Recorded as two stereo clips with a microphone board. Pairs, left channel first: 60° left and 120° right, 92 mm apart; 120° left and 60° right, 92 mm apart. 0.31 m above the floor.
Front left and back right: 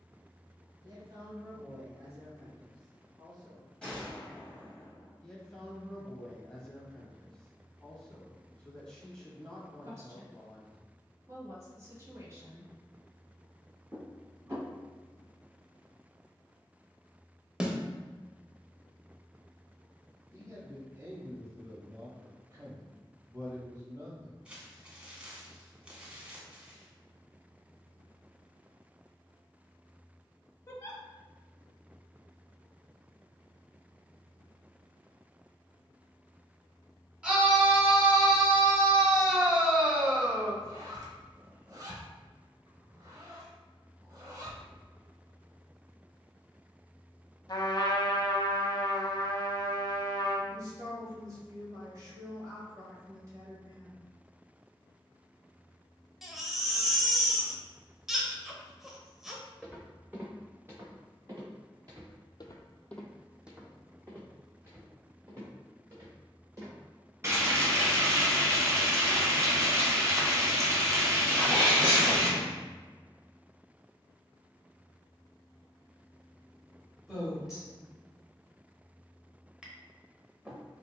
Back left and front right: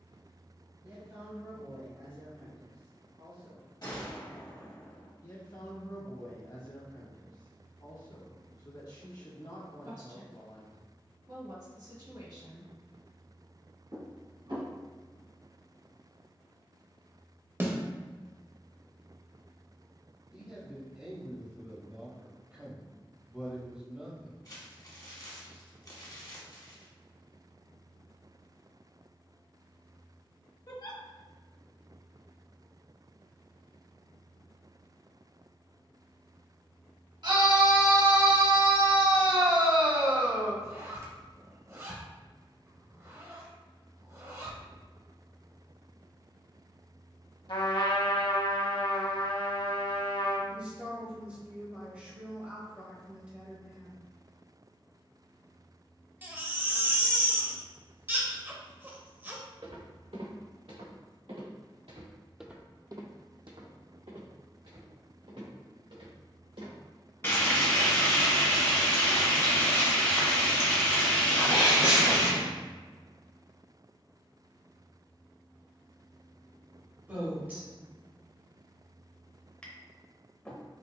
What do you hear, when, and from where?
0.8 s a man speaking: 105° right, 1.2 m; by 3.7 s 75° right, 2.5 m
3.8 s a gunshot: 140° left, 1.4 m
5.2 s a man speaking: 140° left, 1.4 m
9.8 s a woman speaking: 75° right, 1.4 m
13.9 s dishes clattering: 60° right, 1.9 m
17.6 s a snare drum: 50° right, 0.7 m
20.3 s a man speaking: 130° right, 1.3 m
24.4 s crumpling: 165° left, 1.0 m
30.7 s a giggle: 105° left, 0.6 m
37.2 s a scream: 40° right, 1.8 m
40.6 s a zipper: 100° right, 1.0 m
47.5 s a trumpet: 100° left, 0.6 m
50.5 s a man speaking: 125° right, 1.6 m
56.2 s a baby crying: 40° right, 0.7 m
59.6 s footsteps: 35° right, 1.3 m; by 62.1 s 75° right, 2.5 m
62.4 s footsteps: 25° left, 0.6 m; by 66.8 s 65° right, 3.5 m
67.2 s frying: straight behind, 1.1 m
71.3 s a sneeze: 35° right, 1.4 m
77.1 s a woman speaking: 30° right, 1.2 m
79.6 s tapping: straight behind, 0.8 m